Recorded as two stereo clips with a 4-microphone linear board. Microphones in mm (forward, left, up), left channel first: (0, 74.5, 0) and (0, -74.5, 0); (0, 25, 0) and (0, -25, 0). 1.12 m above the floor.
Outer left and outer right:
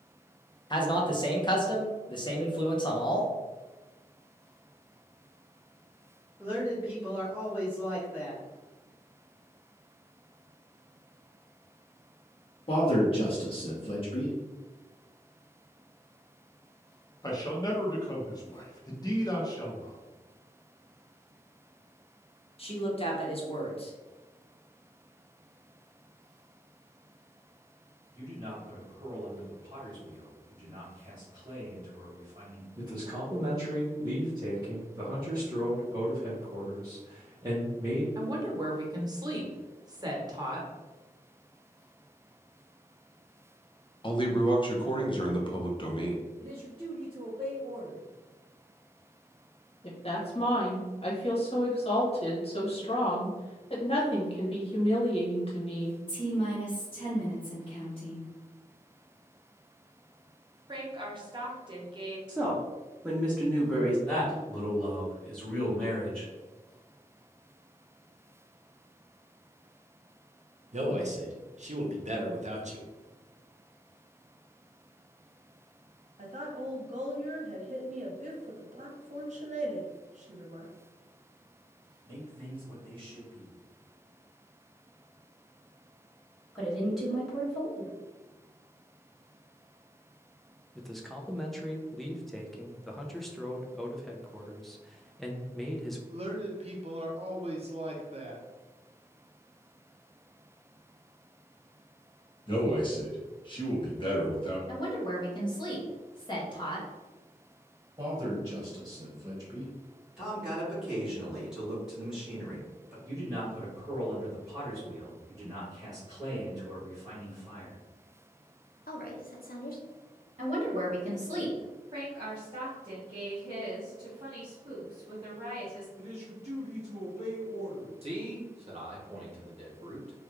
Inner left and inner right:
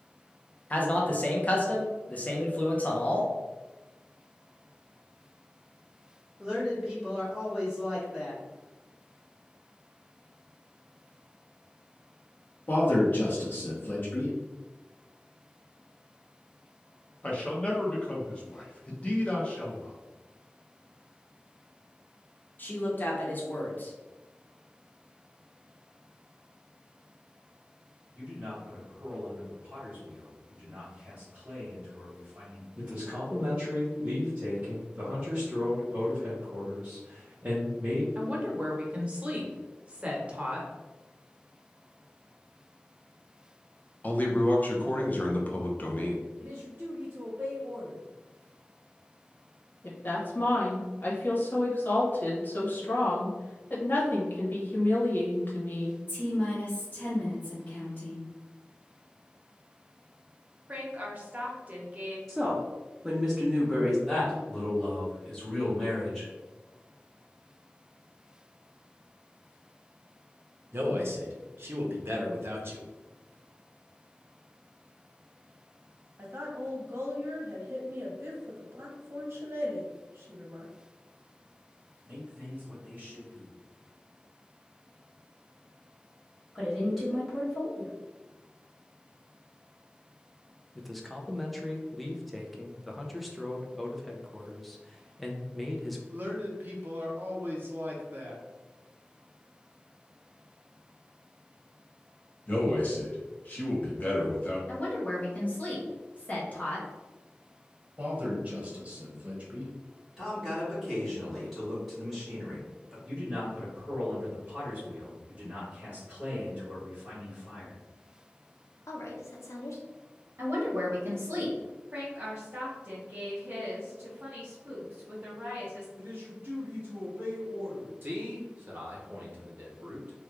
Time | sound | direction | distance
0.7 | a man speaking | 30° left (ahead or behind) | 0.7 m
6.4 | a man speaking | 15° right (ahead or behind) | 1.6 m
12.7 | a man speaking | 40° left (ahead or behind) | 0.8 m
17.2 | a man speaking | 25° left (ahead or behind) | 0.7 m
22.6 | a woman speaking | 40° left (ahead or behind) | 0.8 m
28.1 | a man speaking | 35° right (ahead or behind) | 2.0 m
32.8 | a man speaking | 25° right (ahead or behind) | 0.9 m
38.1 | a woman speaking | 25° right (ahead or behind) | 0.9 m
44.0 | a man speaking | 35° left (ahead or behind) | 0.6 m
46.4 | a man speaking | 35° right (ahead or behind) | 0.6 m
49.8 | a woman speaking | 40° left (ahead or behind) | 1.1 m
56.1 | a woman speaking | 35° left (ahead or behind) | 0.9 m
60.7 | a woman speaking | 30° right (ahead or behind) | 0.9 m
62.3 | a woman speaking | 5° right (ahead or behind) | 0.6 m
64.1 | a man speaking | 5° left (ahead or behind) | 1.8 m
70.7 | a man speaking | 50° right (ahead or behind) | 0.7 m
76.2 | a woman speaking | 55° right (ahead or behind) | 0.9 m
82.0 | a man speaking | 35° right (ahead or behind) | 1.7 m
86.5 | a woman speaking | centre (ahead or behind) | 1.6 m
90.8 | a man speaking | centre (ahead or behind) | 0.5 m
96.1 | a man speaking | 45° right (ahead or behind) | 0.8 m
102.5 | a man speaking | 35° left (ahead or behind) | 1.1 m
104.7 | a woman speaking | 30° left (ahead or behind) | 1.2 m
108.0 | a man speaking | 25° right (ahead or behind) | 1.1 m
110.2 | a man speaking | 5° right (ahead or behind) | 1.7 m
113.0 | a man speaking | 30° right (ahead or behind) | 1.9 m
118.9 | a woman speaking | 80° left | 0.8 m
120.4 | a woman speaking | 50° right (ahead or behind) | 1.2 m
121.9 | a woman speaking | 30° right (ahead or behind) | 1.0 m
126.0 | a man speaking | 45° right (ahead or behind) | 1.5 m
128.0 | a man speaking | 40° right (ahead or behind) | 1.0 m